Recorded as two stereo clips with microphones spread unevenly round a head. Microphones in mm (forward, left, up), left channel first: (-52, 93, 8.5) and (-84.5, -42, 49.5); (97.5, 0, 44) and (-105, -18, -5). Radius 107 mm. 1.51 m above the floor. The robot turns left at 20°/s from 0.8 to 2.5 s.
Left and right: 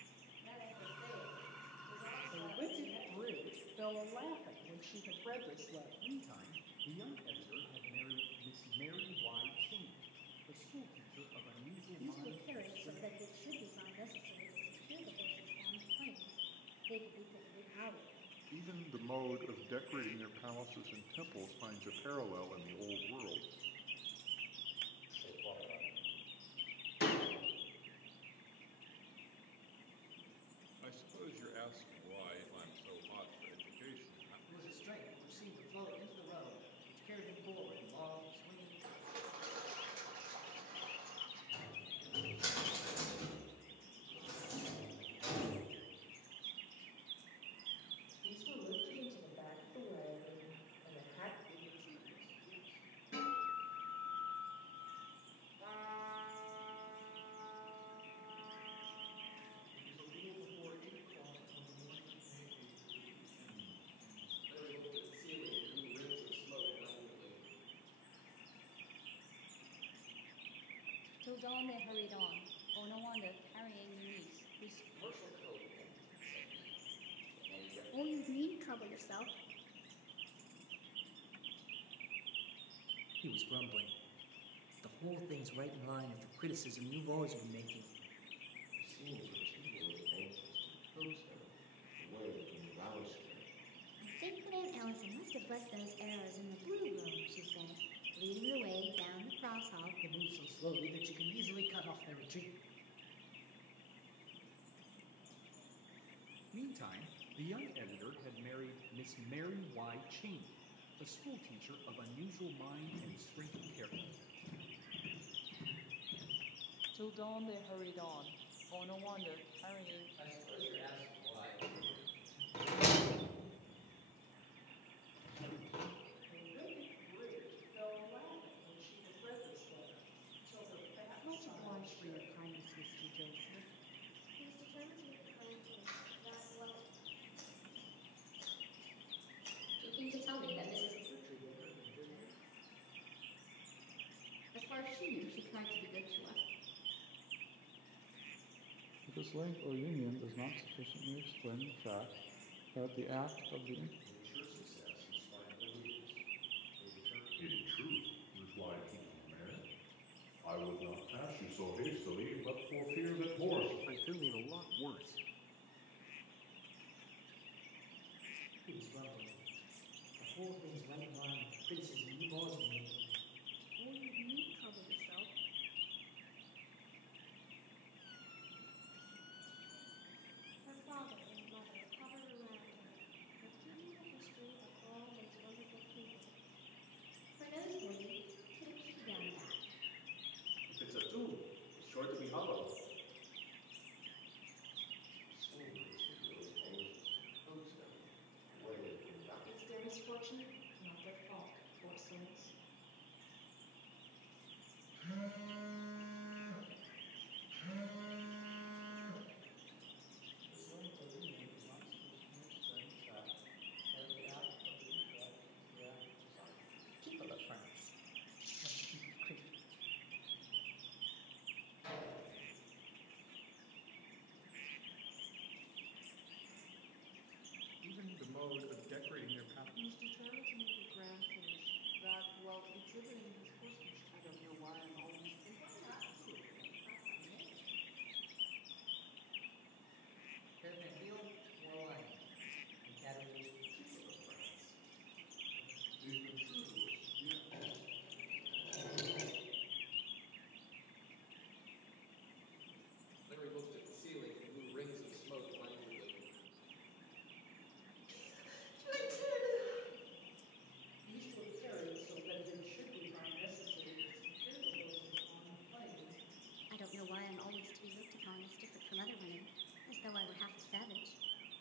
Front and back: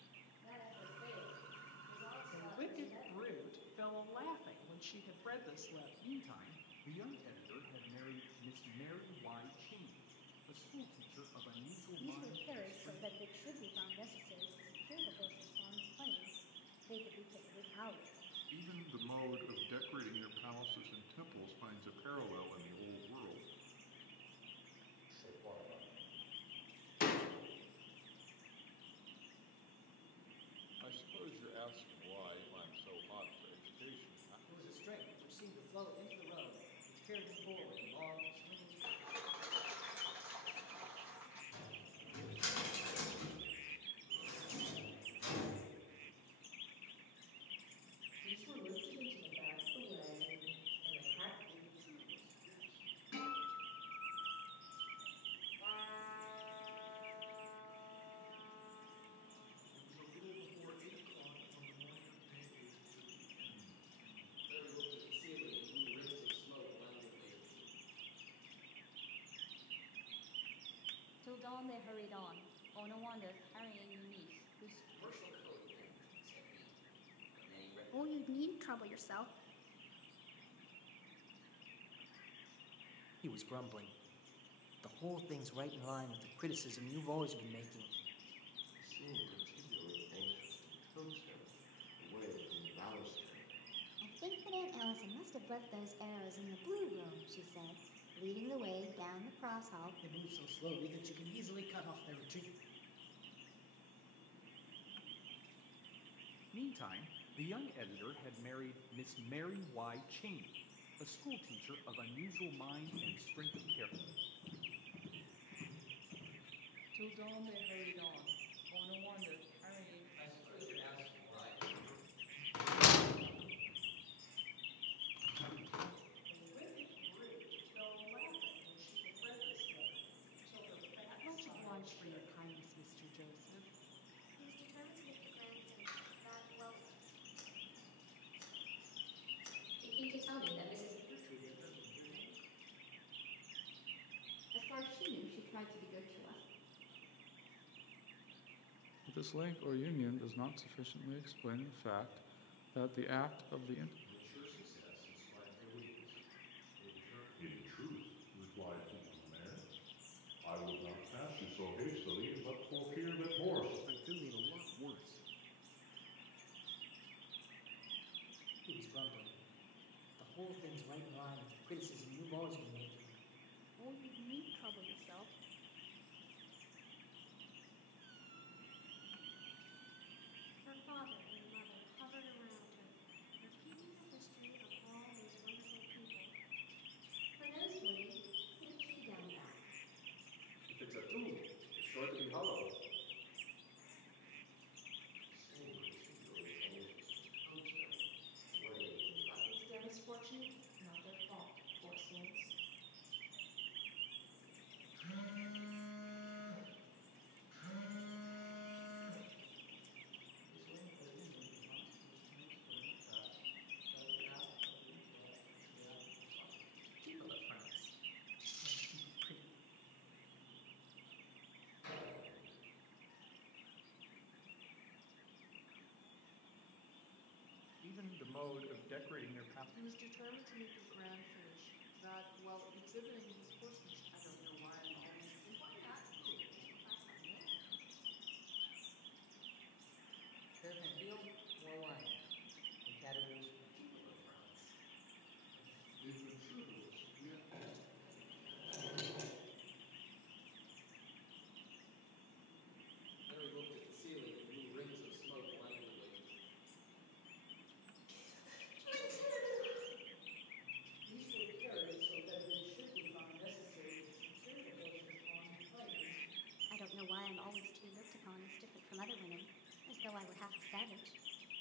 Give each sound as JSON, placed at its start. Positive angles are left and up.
{"t": 0.4, "sound": "a woman speaking", "azimuth_deg": 80, "distance_m": 3.5}
{"t": 2.3, "sound": "a woman speaking", "azimuth_deg": -15, "distance_m": 1.2}
{"t": 6.0, "sound": "a man speaking", "azimuth_deg": -15, "distance_m": 0.9}
{"t": 12.0, "sound": "a woman speaking", "azimuth_deg": -70, "distance_m": 1.4}
{"t": 18.5, "sound": "a man speaking", "azimuth_deg": -160, "distance_m": 0.7}
{"t": 25.1, "sound": "a man speaking", "azimuth_deg": 115, "distance_m": 1.5}
{"t": 27.0, "sound": "a door slam", "azimuth_deg": 30, "distance_m": 0.8}
{"t": 30.8, "sound": "a man speaking", "azimuth_deg": -105, "distance_m": 0.8}
{"t": 34.5, "sound": "a man speaking", "azimuth_deg": 55, "distance_m": 2.5}
{"t": 38.8, "sound": "crushing", "azimuth_deg": -85, "distance_m": 1.3}
{"t": 41.5, "sound": "a cupboard door", "azimuth_deg": 5, "distance_m": 7.0}
{"t": 48.2, "sound": "a woman speaking", "azimuth_deg": 110, "distance_m": 2.5}
{"t": 51.5, "sound": "a man speaking", "azimuth_deg": 45, "distance_m": 4.5}
{"t": 53.1, "sound": "a guitar", "azimuth_deg": 15, "distance_m": 7.5}
{"t": 55.6, "sound": "a trumpet", "azimuth_deg": -40, "distance_m": 1.7}
{"t": 59.7, "sound": "a man speaking", "azimuth_deg": -25, "distance_m": 2.5}
{"t": 64.5, "sound": "a man speaking", "azimuth_deg": 50, "distance_m": 5.5}
{"t": 71.2, "sound": "a woman speaking", "azimuth_deg": 95, "distance_m": 0.8}
{"t": 75.0, "sound": "a man speaking", "azimuth_deg": 10, "distance_m": 3.5}
{"t": 77.9, "sound": "a woman speaking", "azimuth_deg": 35, "distance_m": 0.7}
{"t": 83.2, "sound": "a man speaking", "azimuth_deg": -85, "distance_m": 0.8}
{"t": 88.8, "sound": "a man speaking", "azimuth_deg": -50, "distance_m": 2.0}
{"t": 94.0, "sound": "a woman speaking", "azimuth_deg": -100, "distance_m": 1.0}
{"t": 100.0, "sound": "a man speaking", "azimuth_deg": 60, "distance_m": 1.4}
{"t": 106.5, "sound": "a man speaking", "azimuth_deg": -70, "distance_m": 0.5}
{"t": 112.9, "sound": "tapping", "azimuth_deg": 70, "distance_m": 4.5}
{"t": 116.9, "sound": "a woman speaking", "azimuth_deg": 135, "distance_m": 0.8}
{"t": 120.2, "sound": "a man speaking", "azimuth_deg": 10, "distance_m": 7.0}
{"t": 121.6, "sound": "a rattle", "azimuth_deg": 10, "distance_m": 0.7}
{"t": 126.3, "sound": "a woman speaking", "azimuth_deg": 25, "distance_m": 5.5}
{"t": 131.2, "sound": "a woman speaking", "azimuth_deg": 40, "distance_m": 1.2}
{"t": 134.4, "sound": "a woman speaking", "azimuth_deg": 5, "distance_m": 1.8}
{"t": 135.8, "sound": "scissors", "azimuth_deg": 15, "distance_m": 4.5}
{"t": 139.8, "sound": "a woman speaking", "azimuth_deg": 45, "distance_m": 6.5}
{"t": 141.1, "sound": "a man speaking", "azimuth_deg": -5, "distance_m": 2.5}
{"t": 144.5, "sound": "a woman speaking", "azimuth_deg": 60, "distance_m": 1.6}
{"t": 149.1, "sound": "a man speaking", "azimuth_deg": -35, "distance_m": 0.5}
{"t": 154.0, "sound": "a man speaking", "azimuth_deg": 0, "distance_m": 6.5}
{"t": 157.4, "sound": "a man speaking", "azimuth_deg": 60, "distance_m": 1.6}
{"t": 163.9, "sound": "a man speaking", "azimuth_deg": 140, "distance_m": 0.7}
{"t": 168.7, "sound": "a man speaking", "azimuth_deg": -55, "distance_m": 1.6}
{"t": 173.8, "sound": "a woman speaking", "azimuth_deg": -90, "distance_m": 0.6}
{"t": 178.0, "sound": "a squeak", "azimuth_deg": 140, "distance_m": 1.2}
{"t": 180.7, "sound": "a woman speaking", "azimuth_deg": -30, "distance_m": 1.8}
{"t": 187.4, "sound": "a woman speaking", "azimuth_deg": 40, "distance_m": 2.5}
{"t": 190.7, "sound": "a man speaking", "azimuth_deg": 80, "distance_m": 4.0}
{"t": 195.3, "sound": "a man speaking", "azimuth_deg": 10, "distance_m": 6.5}
{"t": 199.4, "sound": "a woman speaking", "azimuth_deg": 110, "distance_m": 4.0}
{"t": 204.9, "sound": "a phone buzzing", "azimuth_deg": 20, "distance_m": 5.5}
{"t": 210.4, "sound": "a man speaking", "azimuth_deg": 0, "distance_m": 6.0}
{"t": 217.0, "sound": "a woman speaking", "azimuth_deg": -150, "distance_m": 1.1}
{"t": 218.4, "sound": "a dropped coin", "azimuth_deg": 40, "distance_m": 1.2}
{"t": 221.8, "sound": "a door slam", "azimuth_deg": 30, "distance_m": 6.0}
{"t": 227.8, "sound": "a man speaking", "azimuth_deg": -75, "distance_m": 1.1}
{"t": 229.8, "sound": "a woman speaking", "azimuth_deg": -50, "distance_m": 1.4}
{"t": 234.1, "sound": "a woman speaking", "azimuth_deg": -20, "distance_m": 2.5}
{"t": 235.4, "sound": "a woman speaking", "azimuth_deg": 35, "distance_m": 1.6}
{"t": 240.6, "sound": "a man speaking", "azimuth_deg": -70, "distance_m": 1.6}
{"t": 243.7, "sound": "a woman speaking", "azimuth_deg": 20, "distance_m": 4.0}
{"t": 246.0, "sound": "a man speaking", "azimuth_deg": 35, "distance_m": 5.5}
{"t": 247.5, "sound": "dripping", "azimuth_deg": 105, "distance_m": 4.5}
{"t": 253.3, "sound": "a man speaking", "azimuth_deg": 65, "distance_m": 3.0}
{"t": 258.1, "sound": "a sneeze", "azimuth_deg": 40, "distance_m": 6.0}
{"t": 261.1, "sound": "a woman speaking", "azimuth_deg": 45, "distance_m": 4.5}
{"t": 266.7, "sound": "a woman speaking", "azimuth_deg": 90, "distance_m": 0.9}